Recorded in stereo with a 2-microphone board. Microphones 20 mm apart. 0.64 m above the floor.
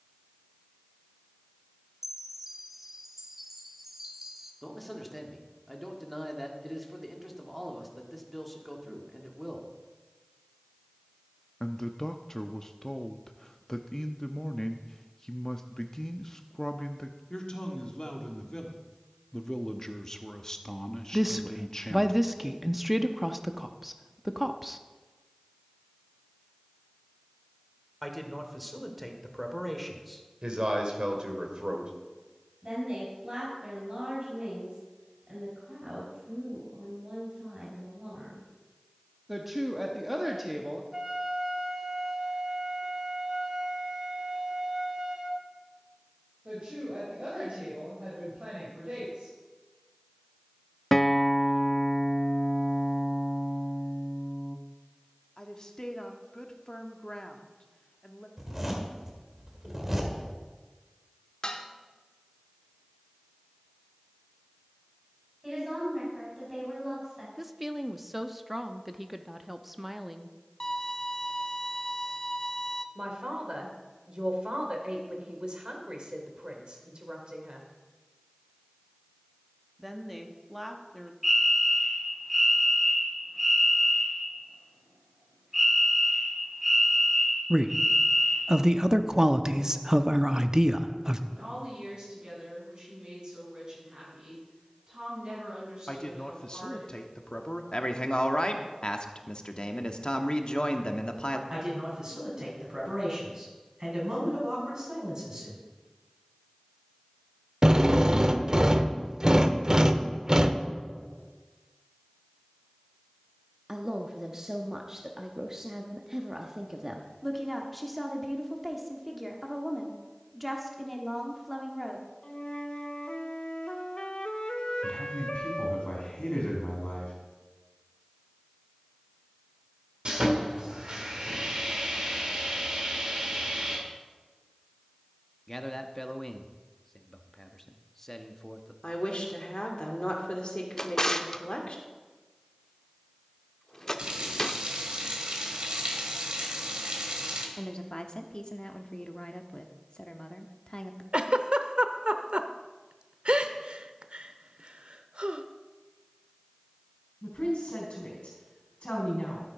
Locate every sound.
2.0 s a chime: 20° right (ahead or behind), 1.6 m
4.6 s a man speaking: centre (ahead or behind), 1.7 m
11.6 s a man speaking: 25° left (ahead or behind), 0.6 m
17.3 s a man speaking: 45° left (ahead or behind), 1.7 m
19.3 s a man speaking: 25° left (ahead or behind), 0.8 m
21.1 s a woman speaking: 10° right (ahead or behind), 0.7 m
28.0 s a man speaking: centre (ahead or behind), 1.6 m
30.4 s a man speaking: 50° right (ahead or behind), 2.0 m
32.6 s a woman speaking: 50° right (ahead or behind), 5 m
39.3 s a woman speaking: 15° right (ahead or behind), 1.0 m
40.9 s a flute: 30° right (ahead or behind), 1.5 m
46.5 s a woman speaking: 70° right (ahead or behind), 3.5 m
50.9 s a guitar: 10° left (ahead or behind), 0.6 m
55.4 s a woman speaking: 35° left (ahead or behind), 1.1 m
58.4 s a zipper: 20° right (ahead or behind), 2 m
61.4 s dishes clattering: 45° left (ahead or behind), 1.0 m
65.4 s a woman speaking: 15° right (ahead or behind), 5 m
67.4 s a woman speaking: 10° right (ahead or behind), 0.7 m
70.6 s a violin: 35° left (ahead or behind), 0.7 m
73.0 s a man speaking: 55° right (ahead or behind), 2 m
79.8 s a woman speaking: 5° right (ahead or behind), 1.2 m
81.2 s a fire alarm: 5° right (ahead or behind), 5 m
87.5 s a man speaking: 35° right (ahead or behind), 0.6 m
91.3 s a woman speaking: 50° right (ahead or behind), 6.5 m
95.9 s a man speaking: 45° left (ahead or behind), 1.0 m
97.7 s a man speaking: 50° left (ahead or behind), 1.0 m
101.5 s a man speaking: 35° right (ahead or behind), 6 m
107.6 s a drill: 35° right (ahead or behind), 0.6 m
113.7 s a man speaking: 25° right (ahead or behind), 0.9 m
117.2 s a woman speaking: centre (ahead or behind), 1.3 m
122.2 s a flute: 60° left (ahead or behind), 1.0 m
124.8 s a man speaking: 70° left (ahead or behind), 4.5 m
130.1 s sawing: 50° right (ahead or behind), 2.5 m
135.5 s a man speaking: 20° left (ahead or behind), 0.9 m
138.8 s a woman speaking: 60° left (ahead or behind), 1.9 m
140.8 s a drawer: 30° left (ahead or behind), 0.6 m
144.0 s a running tap: 60° right (ahead or behind), 2 m
147.6 s a woman speaking: 50° left (ahead or behind), 0.9 m
151.1 s a giggle: 70° right (ahead or behind), 0.6 m
157.2 s a woman speaking: 80° left, 4 m